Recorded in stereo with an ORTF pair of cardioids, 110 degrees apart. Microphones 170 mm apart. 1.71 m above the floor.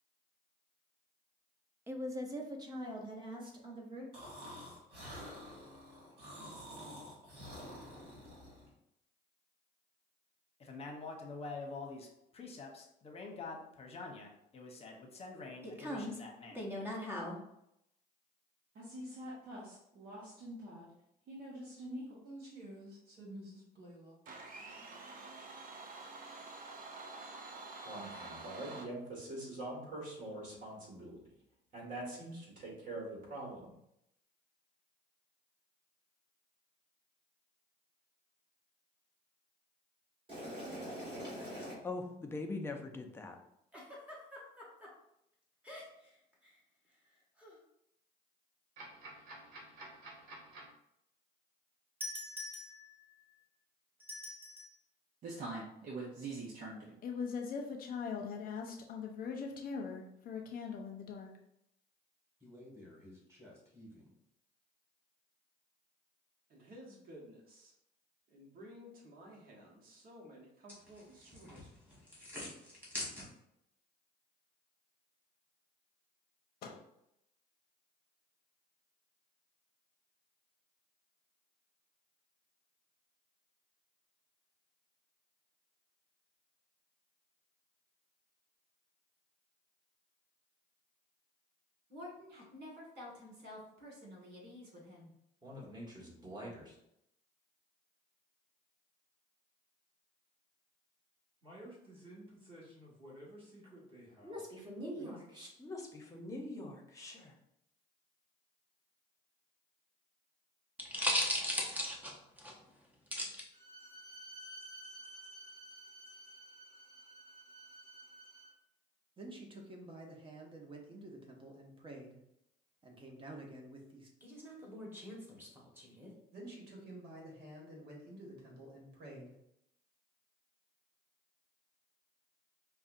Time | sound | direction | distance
1.9 | a woman speaking | 15° right | 0.5 m
4.1 | snoring | 70° right | 1.6 m
10.6 | a man speaking | 35° left | 1.0 m
15.6 | a woman speaking | 10° right | 0.8 m
18.8 | a woman speaking | 60° right | 1.1 m
22.2 | a woman speaking | 60° right | 1.9 m
24.2 | a blender | 50° right | 0.6 m
27.9 | a man speaking | 50° right | 2.0 m
40.3 | boiling | 30° right | 2 m
41.8 | a woman speaking | 15° left | 0.5 m
43.7 | a giggle | 5° right | 1.1 m
48.8 | ticking | 50° right | 2 m
52.0 | a doorbell | 10° right | 1.2 m
55.2 | a man speaking | 55° right | 0.9 m
57.0 | a woman speaking | 55° left | 0.9 m
62.4 | a man speaking | 15° right | 2.0 m
66.5 | a man speaking | 55° right | 1.2 m
70.7 | tearing paper | 10° right | 1.9 m
76.6 | a microwave | 60° left | 0.9 m
91.9 | a woman speaking | 65° right | 2.0 m
95.4 | a man speaking | 25° right | 1.7 m
101.4 | a man speaking | 30° right | 2 m
104.2 | a woman speaking | 25° right | 1.6 m
105.6 | a woman speaking | 15° left | 0.9 m
110.8 | a pop | 10° right | 0.7 m
113.5 | a violin | 30° right | 1.8 m
119.2 | a man speaking | 30° right | 0.9 m
124.2 | a woman speaking | 10° right | 1.4 m
126.3 | a man speaking | 65° right | 1.6 m